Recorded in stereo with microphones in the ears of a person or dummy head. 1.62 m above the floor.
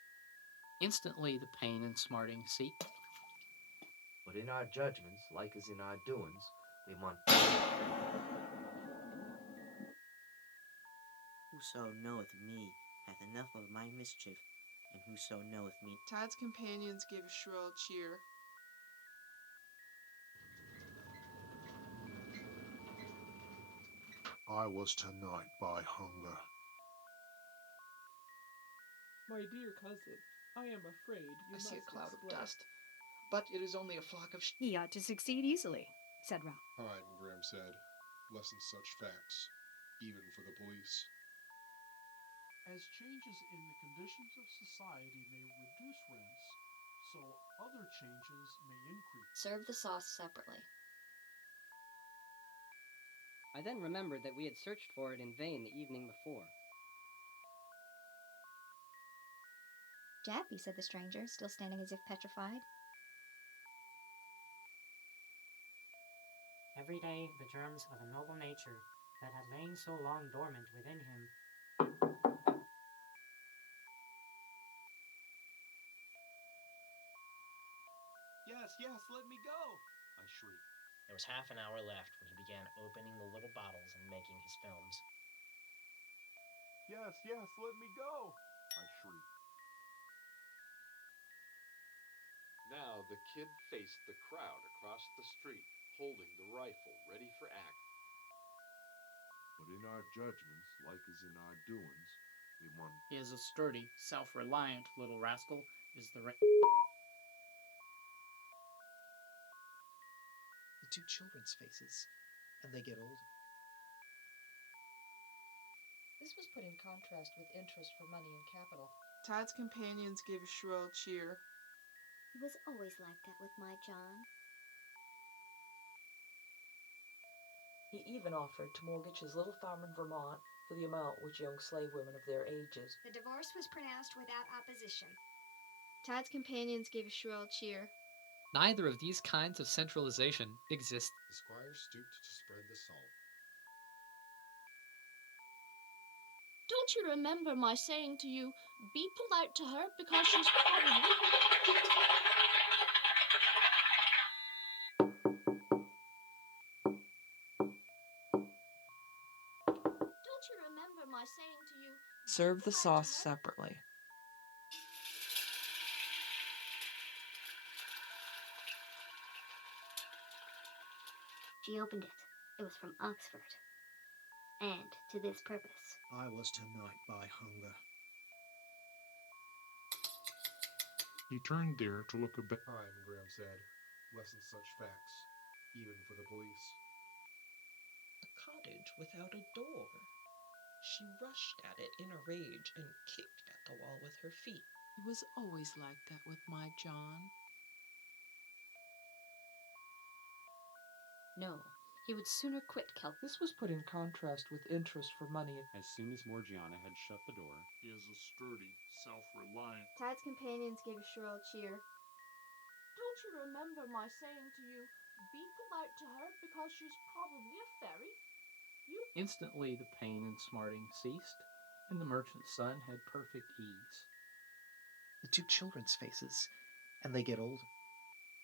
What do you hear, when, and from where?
0.8 s a man speaking: 75° left (ahead or behind), 0.6 m
2.8 s a splash: 40° left (ahead or behind), 0.8 m
4.3 s a man speaking: 15° right (ahead or behind), 1.3 m
7.3 s a gunshot: 40° left (ahead or behind), 1.5 m
11.5 s a man speaking: 65° right (ahead or behind), 0.8 m
16.1 s a woman speaking: 80° right, 0.8 m
20.4 s a sliding door: 80° right, 0.6 m
24.5 s a man speaking: 25° right (ahead or behind), 0.6 m
29.3 s a woman speaking: 35° left (ahead or behind), 0.9 m
31.5 s a man speaking: 25° right (ahead or behind), 1.4 m
34.6 s a woman speaking: 45° left (ahead or behind), 0.5 m
36.8 s a man speaking: 40° right (ahead or behind), 1.3 m
42.6 s a man speaking: 25° left (ahead or behind), 1.9 m
49.4 s a woman speaking: 25° right (ahead or behind), 1.4 m
53.5 s a man speaking: 5° left (ahead or behind), 0.6 m
60.2 s a woman speaking: 20° right (ahead or behind), 1.0 m
66.8 s a man speaking: 60° right (ahead or behind), 1.6 m
71.8 s knocking: 40° left (ahead or behind), 0.6 m
78.5 s a man speaking: 55° right (ahead or behind), 0.8 m
81.1 s a man speaking: centre (ahead or behind), 1.5 m
86.9 s a man speaking: 10° right (ahead or behind), 0.7 m
88.7 s a clink: 55° left (ahead or behind), 1.7 m
92.7 s a man speaking: 10° right (ahead or behind), 1.5 m
99.6 s a man speaking: 50° left (ahead or behind), 0.8 m
103.1 s a man speaking: 55° right (ahead or behind), 1.0 m
106.4 s an alarm: 35° left (ahead or behind), 1.5 m
110.8 s a man speaking: 50° left (ahead or behind), 1.0 m
116.2 s a woman speaking: 55° left (ahead or behind), 1.9 m
119.2 s a woman speaking: 65° right (ahead or behind), 0.9 m
122.3 s a woman speaking: 40° left (ahead or behind), 1.1 m
127.9 s a woman speaking: 25° left (ahead or behind), 1.7 m
133.0 s a woman speaking: 60° left (ahead or behind), 1.9 m
136.0 s a woman speaking: centre (ahead or behind), 1.1 m
138.5 s a man speaking: 55° right (ahead or behind), 0.5 m
141.3 s a man speaking: 60° left (ahead or behind), 1.8 m
146.7 s a woman speaking: 30° right (ahead or behind), 0.8 m
150.1 s typing on a keyboard: 20° left (ahead or behind), 1.7 m
155.0 s knocking: centre (ahead or behind), 0.5 m
160.2 s a woman speaking: 70° left (ahead or behind), 1.5 m
162.3 s a woman speaking: 45° left (ahead or behind), 0.5 m
164.7 s frying: 5° left (ahead or behind), 1.3 m
171.6 s a woman speaking: 10° right (ahead or behind), 1.2 m
176.1 s a man speaking: 55° right (ahead or behind), 0.6 m
179.9 s scissors: 45° right (ahead or behind), 1.4 m
181.3 s a man speaking: 60° left (ahead or behind), 0.7 m
182.7 s a man speaking: 55° right (ahead or behind), 1.7 m
188.2 s a woman speaking: 45° right (ahead or behind), 1.2 m
195.0 s a woman speaking: 75° left (ahead or behind), 0.7 m
201.4 s a woman speaking: 20° left (ahead or behind), 1.1 m
203.2 s a woman speaking: 25° right (ahead or behind), 0.7 m
205.7 s a man speaking: 45° right (ahead or behind), 0.5 m
207.8 s a man speaking: 70° right (ahead or behind), 1.4 m
210.0 s a woman speaking: 10° right (ahead or behind), 0.9 m
213.0 s a woman speaking: 15° right (ahead or behind), 0.9 m
219.2 s a man speaking: 50° right (ahead or behind), 0.7 m
225.2 s a man speaking: 15° right (ahead or behind), 1.0 m